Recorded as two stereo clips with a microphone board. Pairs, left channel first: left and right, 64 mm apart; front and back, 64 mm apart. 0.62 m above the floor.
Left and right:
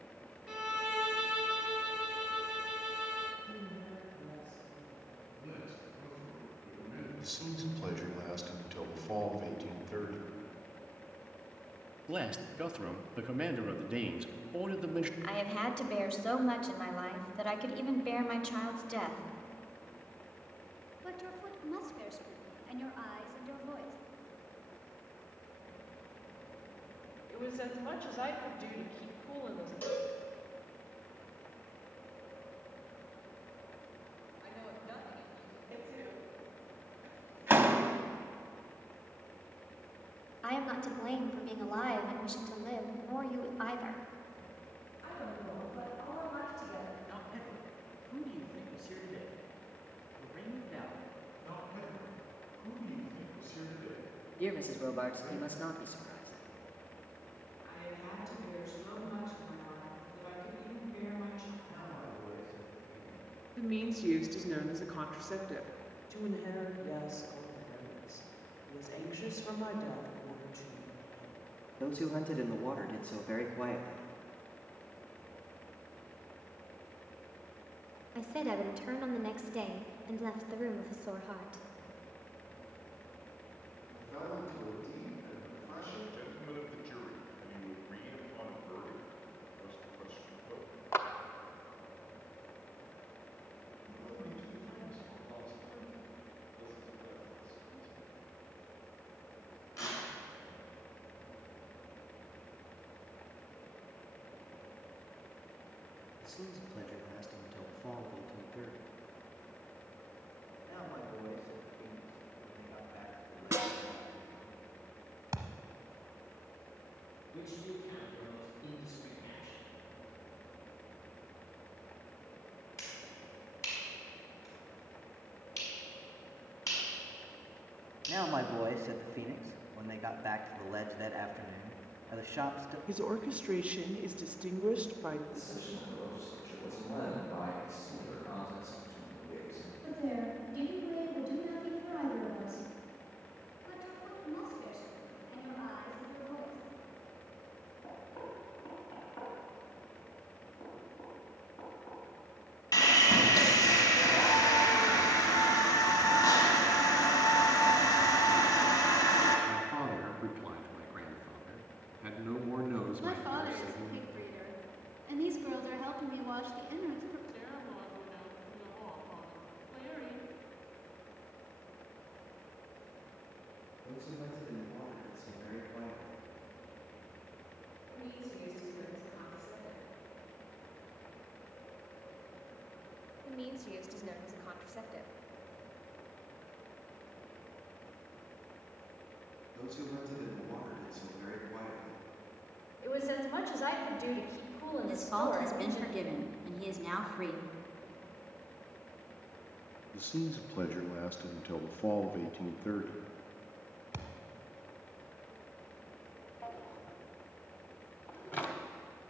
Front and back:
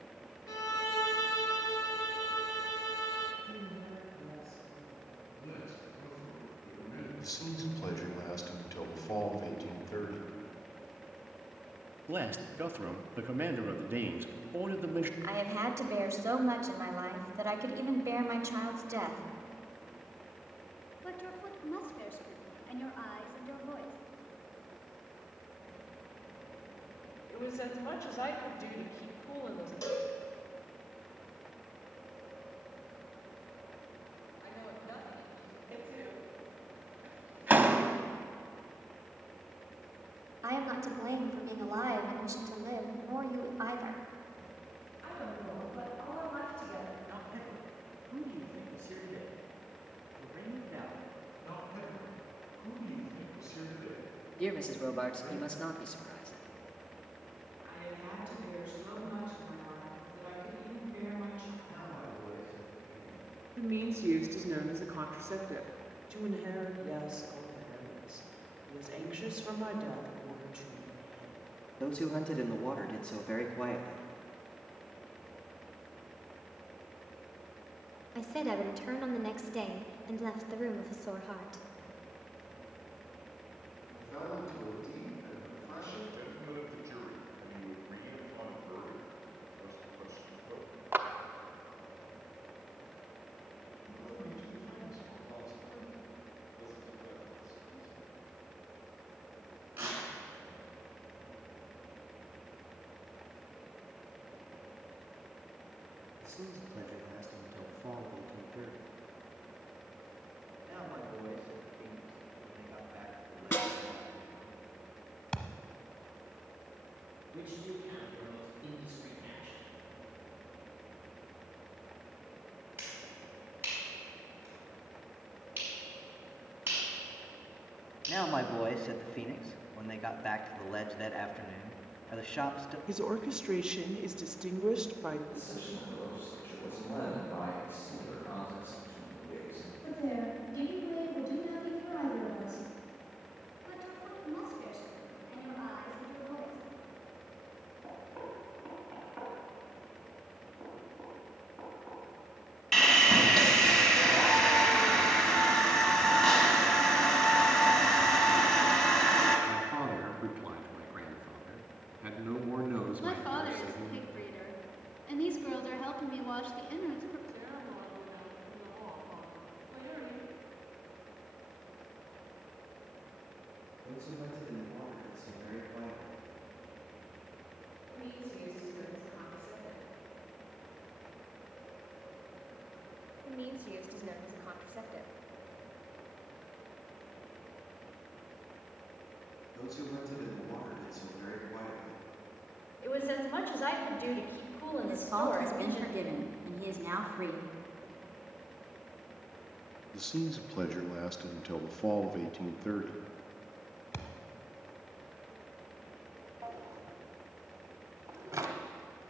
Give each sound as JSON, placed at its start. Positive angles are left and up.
{"t": 0.5, "sound": "a violin", "azimuth_deg": -15, "distance_m": 1.2}
{"t": 3.4, "sound": "a woman speaking", "azimuth_deg": 145, "distance_m": 5.0}
{"t": 5.4, "sound": "a man speaking", "azimuth_deg": -20, "distance_m": 6.5}
{"t": 7.2, "sound": "a man speaking", "azimuth_deg": -5, "distance_m": 2.0}
{"t": 12.1, "sound": "a man speaking", "azimuth_deg": -155, "distance_m": 0.8}
{"t": 15.2, "sound": "a woman speaking", "azimuth_deg": 165, "distance_m": 1.1}
{"t": 21.0, "sound": "a woman speaking", "azimuth_deg": 0, "distance_m": 1.3}
{"t": 27.3, "sound": "a woman speaking", "azimuth_deg": 25, "distance_m": 2.0}
{"t": 29.8, "sound": "a cowbell", "azimuth_deg": 30, "distance_m": 2.0}
{"t": 34.4, "sound": "a woman speaking", "azimuth_deg": 15, "distance_m": 2.5}
{"t": 35.7, "sound": "a door slam", "azimuth_deg": -130, "distance_m": 0.7}
{"t": 40.4, "sound": "a woman speaking", "azimuth_deg": 160, "distance_m": 1.2}
{"t": 45.0, "sound": "a woman speaking", "azimuth_deg": 75, "distance_m": 5.0}
{"t": 47.0, "sound": "a man speaking", "azimuth_deg": 165, "distance_m": 1.6}
{"t": 51.4, "sound": "a man speaking", "azimuth_deg": 30, "distance_m": 5.5}
{"t": 54.4, "sound": "a man speaking", "azimuth_deg": 55, "distance_m": 1.0}
{"t": 57.6, "sound": "a woman speaking", "azimuth_deg": 115, "distance_m": 6.5}
{"t": 61.6, "sound": "a man speaking", "azimuth_deg": 45, "distance_m": 5.5}
{"t": 63.6, "sound": "a woman speaking", "azimuth_deg": 175, "distance_m": 1.5}
{"t": 66.1, "sound": "a woman speaking", "azimuth_deg": 105, "distance_m": 1.7}
{"t": 71.8, "sound": "a man speaking", "azimuth_deg": 45, "distance_m": 0.9}
{"t": 78.2, "sound": "a woman speaking", "azimuth_deg": -80, "distance_m": 0.8}
{"t": 83.9, "sound": "a man speaking", "azimuth_deg": 35, "distance_m": 6.0}
{"t": 86.1, "sound": "a man speaking", "azimuth_deg": 150, "distance_m": 3.0}
{"t": 90.9, "sound": "a clap", "azimuth_deg": 130, "distance_m": 0.7}
{"t": 93.9, "sound": "a man speaking", "azimuth_deg": 20, "distance_m": 4.5}
{"t": 99.8, "sound": "tearing paper", "azimuth_deg": 120, "distance_m": 4.0}
{"t": 106.2, "sound": "a man speaking", "azimuth_deg": 175, "distance_m": 1.2}
{"t": 110.6, "sound": "a man speaking", "azimuth_deg": 115, "distance_m": 2.0}
{"t": 113.5, "sound": "a snare drum", "azimuth_deg": -45, "distance_m": 1.7}
{"t": 115.3, "sound": "a thud", "azimuth_deg": -75, "distance_m": 0.8}
{"t": 117.3, "sound": "a man speaking", "azimuth_deg": 115, "distance_m": 4.0}
{"t": 122.8, "sound": "a finger snap", "azimuth_deg": 125, "distance_m": 5.5}
{"t": 128.1, "sound": "a man speaking", "azimuth_deg": -70, "distance_m": 1.0}
{"t": 132.9, "sound": "a woman speaking", "azimuth_deg": -120, "distance_m": 0.6}
{"t": 135.3, "sound": "a man speaking", "azimuth_deg": 50, "distance_m": 3.0}
{"t": 139.8, "sound": "a woman speaking", "azimuth_deg": -20, "distance_m": 5.5}
{"t": 143.7, "sound": "a woman speaking", "azimuth_deg": 100, "distance_m": 5.5}
{"t": 147.8, "sound": "knocking", "azimuth_deg": 95, "distance_m": 4.0}
{"t": 152.7, "sound": "sawing", "azimuth_deg": 80, "distance_m": 1.8}
{"t": 159.5, "sound": "a man speaking", "azimuth_deg": -140, "distance_m": 1.2}
{"t": 163.0, "sound": "a woman speaking", "azimuth_deg": -55, "distance_m": 1.5}
{"t": 167.3, "sound": "a woman speaking", "azimuth_deg": 155, "distance_m": 1.8}
{"t": 173.8, "sound": "a man speaking", "azimuth_deg": 130, "distance_m": 3.5}
{"t": 177.9, "sound": "a woman speaking", "azimuth_deg": 65, "distance_m": 5.5}
{"t": 183.2, "sound": "a woman speaking", "azimuth_deg": -170, "distance_m": 1.0}
{"t": 189.6, "sound": "a man speaking", "azimuth_deg": 10, "distance_m": 5.5}
{"t": 192.8, "sound": "a woman speaking", "azimuth_deg": 55, "distance_m": 1.8}
{"t": 194.9, "sound": "a woman speaking", "azimuth_deg": 180, "distance_m": 1.3}
{"t": 199.9, "sound": "a man speaking", "azimuth_deg": 75, "distance_m": 0.6}
{"t": 203.9, "sound": "a thud", "azimuth_deg": -45, "distance_m": 0.9}
{"t": 206.4, "sound": "a drawer", "azimuth_deg": 145, "distance_m": 1.1}